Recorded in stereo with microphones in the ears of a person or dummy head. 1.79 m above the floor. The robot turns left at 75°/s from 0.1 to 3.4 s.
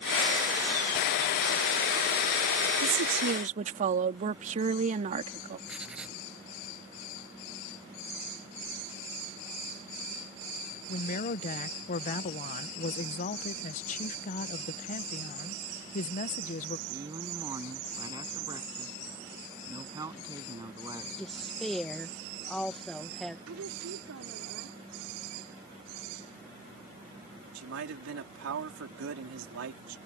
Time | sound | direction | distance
2.8 | a woman speaking | 95° right | ?
5.7 | writing | 5° right (ahead or behind) | ?
10.9 | a woman speaking | 40° left (ahead or behind) | ?
16.9 | a man speaking | 20° right (ahead or behind) | ?
21.2 | a woman speaking | 5° left (ahead or behind) | ?
23.5 | a woman speaking | 85° right | ?
27.6 | a man speaking | 70° right (ahead or behind) | ?